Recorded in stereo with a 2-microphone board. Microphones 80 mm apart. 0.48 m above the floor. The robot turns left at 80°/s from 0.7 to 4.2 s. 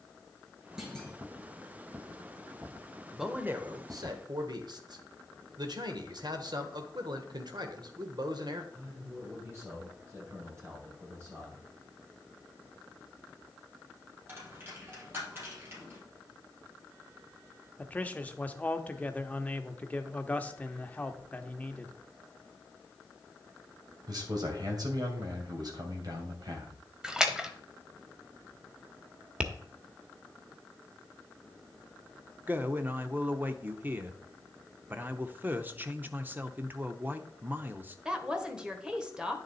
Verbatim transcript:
Bow and arrow set for beasts. The Chinese have some equivalent contrivance with bows and arrows. "I knew it would be so," said Colonel Talbot with a sigh. Patricius was altogether unable to give Augustine the help that he needed. This was a handsome young man who was coming down the path. "Go, and I will await you here. But I will first change myself into a white Miles." "That wasn't your case, Doc.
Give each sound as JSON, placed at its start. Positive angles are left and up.
{"t": 0.8, "sound": "a clunk", "azimuth_deg": -175, "distance_m": 2.5}
{"t": 3.1, "sound": "a man speaking", "azimuth_deg": 0, "distance_m": 1.3}
{"t": 8.7, "sound": "a man speaking", "side_deg": -35, "distance_m": 5.0}
{"t": 14.3, "sound": "a dropped coin", "side_deg": -30, "distance_m": 4.0}
{"t": 17.8, "sound": "a man speaking", "side_deg": 20, "distance_m": 0.8}
{"t": 24.1, "sound": "a man speaking", "side_deg": -55, "distance_m": 3.0}
{"t": 27.0, "sound": "a splash", "side_deg": -10, "distance_m": 1.0}
{"t": 29.4, "sound": "tapping", "side_deg": -10, "distance_m": 1.0}
{"t": 32.5, "sound": "a man speaking", "side_deg": -25, "distance_m": 0.8}
{"t": 38.0, "sound": "a woman speaking", "side_deg": -10, "distance_m": 1.5}